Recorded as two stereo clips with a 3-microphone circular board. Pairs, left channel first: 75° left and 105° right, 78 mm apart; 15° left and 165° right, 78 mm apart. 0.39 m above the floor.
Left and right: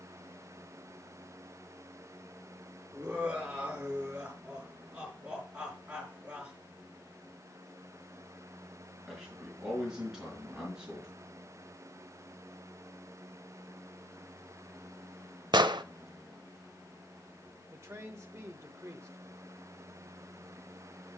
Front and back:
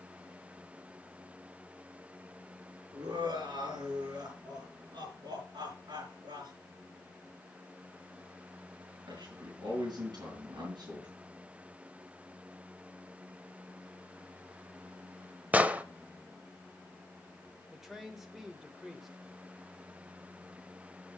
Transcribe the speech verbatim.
Actually, always in time. I'm sold. The train speed decreased.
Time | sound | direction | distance
2.9 | laughter | straight behind | 4.5 m
9.1 | a man speaking | 175° left | 5 m
15.5 | an explosion | 95° right | 0.6 m
17.7 | a man speaking | 80° right | 1.0 m